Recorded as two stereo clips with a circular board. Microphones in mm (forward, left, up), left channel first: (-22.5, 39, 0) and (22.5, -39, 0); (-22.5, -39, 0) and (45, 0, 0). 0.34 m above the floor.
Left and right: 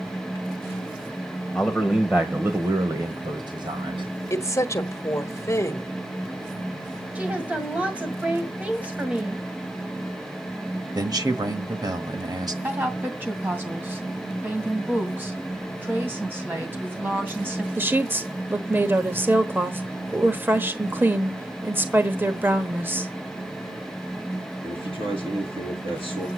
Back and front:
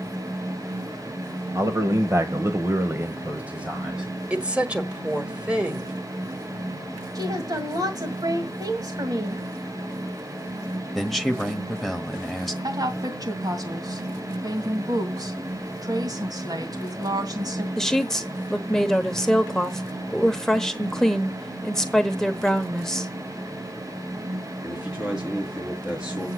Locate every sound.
1.6 s a man speaking: 35° left, 1.2 m; by 4.1 s 50° right, 1.9 m
4.3 s a woman speaking: 95° left, 1.4 m
7.2 s a woman speaking: 10° left, 1.9 m
10.9 s a man speaking: 65° right, 1.3 m
12.6 s a woman speaking: 5° left, 2.5 m
17.8 s a woman speaking: 75° right, 1.1 m
24.6 s a man speaking: 50° right, 5 m